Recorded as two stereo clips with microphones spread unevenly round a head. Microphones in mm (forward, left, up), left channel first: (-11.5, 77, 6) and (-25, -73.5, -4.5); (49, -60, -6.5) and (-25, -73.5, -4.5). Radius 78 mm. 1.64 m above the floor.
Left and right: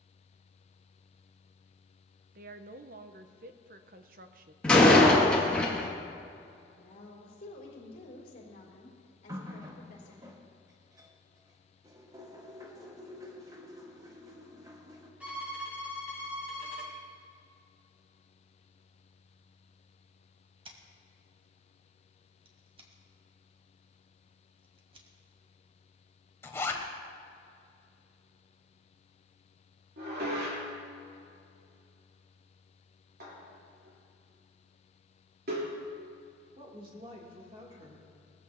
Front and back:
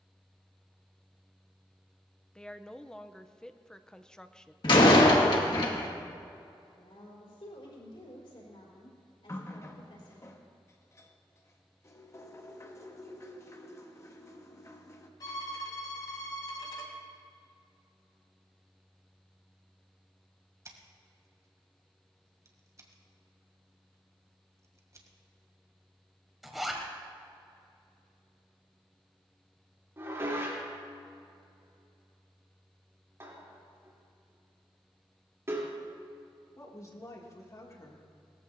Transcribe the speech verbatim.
They are no longer fit for construction. Well, we'll see what we can do, said Nohan as he told the professor. What was life without her?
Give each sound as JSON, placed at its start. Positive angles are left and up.
{"t": 2.4, "sound": "a woman speaking", "azimuth_deg": -70, "distance_m": 0.8}
{"t": 4.6, "sound": "a door slam", "azimuth_deg": 0, "distance_m": 1.8}
{"t": 6.8, "sound": "a woman speaking", "azimuth_deg": 40, "distance_m": 5.0}
{"t": 9.3, "sound": "a running tap", "azimuth_deg": -30, "distance_m": 1.3}
{"t": 15.2, "sound": "a violin", "azimuth_deg": -10, "distance_m": 2.5}
{"t": 20.6, "sound": "scissors", "azimuth_deg": -140, "distance_m": 2.0}
{"t": 26.4, "sound": "a zipper", "azimuth_deg": 110, "distance_m": 1.5}
{"t": 30.0, "sound": "dishes clattering", "azimuth_deg": -115, "distance_m": 3.5}
{"t": 36.6, "sound": "a woman speaking", "azimuth_deg": -35, "distance_m": 2.5}